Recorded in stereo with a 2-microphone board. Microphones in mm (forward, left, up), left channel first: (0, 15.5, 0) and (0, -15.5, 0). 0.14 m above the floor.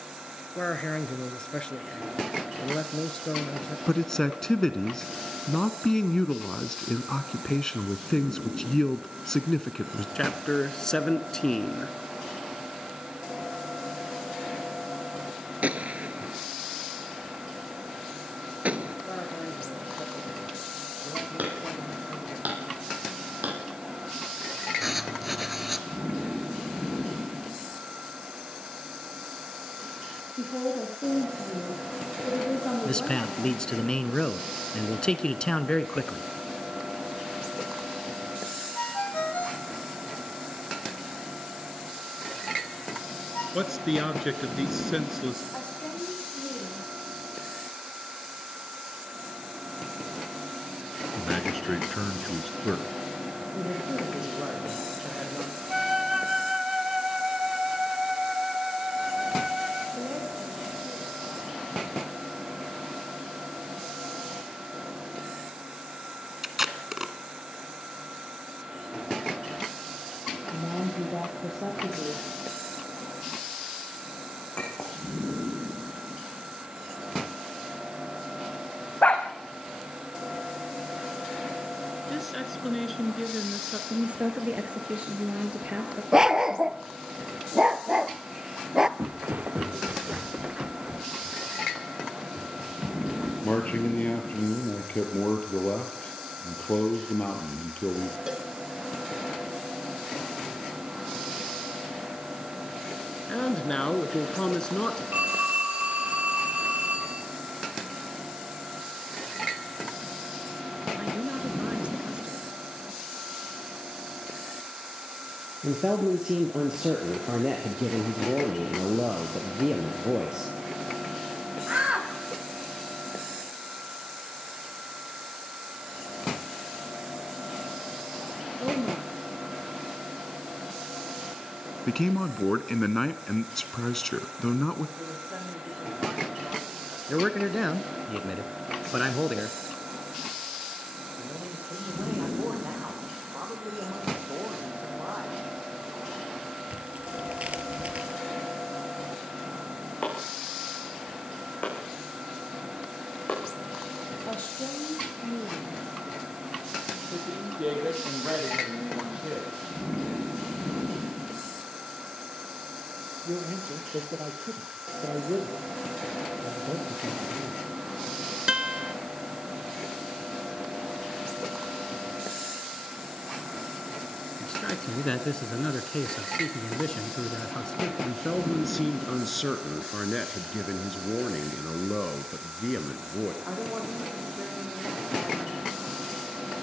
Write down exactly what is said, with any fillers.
Where are herring doing especially active, and left no stone unturned. But its activities not being utilized in occupation with things which yield significant results. Chapter seventeen. This path leads to the main road and will take you to town very quickly. What's the object of these senseless... The magistrate turned to his clerk. We had heard of this bribe, but had not... Perceptibly. This explanation given the sub- When he spoke of the execution, he wanted to pass the Marching in the afternoon, I kept more to the left and closed the mountain until we And now, if you'll promise not to... I do not advise the custom. When Feldman seemed uncertain, Arnett had given his warning in a low but vehement voice. They came on board in the night and surprised her, though not with... They're working her down, he admitted, but I'm holding her. She's laying on board now, probably among the stores and supplies. A strange feeling. Tiffany, David, and Reddy have a new one too. Your answer was that I couldn't, but I wouldn't. Now don't pretend I am. It strikes me that this is another case of seeking admission through that hospitable... When Feldman seemed uncertain, Arnett had given his warning in a low but vehement voice. I don't want you to be carrying me out while I'm...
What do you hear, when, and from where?
0.6 s a man speaking: 30° left (ahead or behind), 1.8 m
3.9 s a man speaking: 20° left (ahead or behind), 1.2 m
10.2 s a man speaking: 20° left (ahead or behind), 1.3 m
15.6 s a gunshot: 55° right (ahead or behind), 0.9 m
19.1 s a man speaking: 60° left (ahead or behind), 6 m
21.4 s hammering: 75° right (ahead or behind), 5 m
24.8 s writing: 10° right (ahead or behind), 1.2 m
30.4 s a woman speaking: 30° left (ahead or behind), 6.5 m
32.9 s a man speaking: 30° left (ahead or behind), 1.1 m
38.8 s a ringtone: 70° left (ahead or behind), 3 m
43.5 s a man speaking: 15° right (ahead or behind), 1.5 m
45.5 s a woman speaking: 45° left (ahead or behind), 7.5 m
51.2 s a man speaking: 5° left (ahead or behind), 1.6 m
53.5 s a man speaking: 20° right (ahead or behind), 6.5 m
55.7 s a flute: 20° right (ahead or behind), 0.7 m
60.0 s a woman speaking: 75° right (ahead or behind), 6 m
66.4 s tape being pulled: 15° right (ahead or behind), 1.5 m
70.5 s a woman speaking: 20° right (ahead or behind), 3.5 m
74.6 s a clink: 45° left (ahead or behind), 7.5 m
79.0 s a dog barking: 50° left (ahead or behind), 3.5 m
82.1 s a woman speaking: 5° right (ahead or behind), 1.8 m
83.9 s a woman speaking: 50° right (ahead or behind), 2 m
86.1 s a dog barking: 20° right (ahead or behind), 0.7 m
89.0 s footsteps: 80° right, 0.7 m; by 93.3 s 20° right (ahead or behind), 3.5 m
93.4 s a man speaking: 50° left (ahead or behind), 2.5 m
98.3 s a cowbell: 25° right (ahead or behind), 1.5 m
103.3 s a man speaking: 30° left (ahead or behind), 1.7 m
105.1 s a phone ringing: 80° right, 9.5 m
111.0 s a woman speaking: 40° right (ahead or behind), 1.9 m
115.6 s a man speaking: 30° right (ahead or behind), 2.5 m
121.7 s a shout: 45° right (ahead or behind), 6 m
128.6 s a woman speaking: 40° right (ahead or behind), 2.5 m
131.9 s a man speaking: 10° left (ahead or behind), 1.1 m
135.0 s a woman speaking: 45° right (ahead or behind), 6.5 m
137.1 s a man speaking: 10° right (ahead or behind), 1.1 m
141.2 s a man speaking: 75° right (ahead or behind), 6.5 m
146.7 s tearing paper: 50° right (ahead or behind), 2 m
150.0 s chopping: 50° left (ahead or behind), 7 m
154.3 s a woman speaking: 65° left (ahead or behind), 3.5 m
157.1 s a woman speaking: 40° right (ahead or behind), 5.5 m
163.2 s a man speaking: 65° right (ahead or behind), 2.5 m
168.5 s a guitar: 25° right (ahead or behind), 1.0 m
174.4 s a man speaking: 25° left (ahead or behind), 1.4 m
178.0 s a man speaking: 5° left (ahead or behind), 1.8 m
183.4 s a woman speaking: 20° right (ahead or behind), 7 m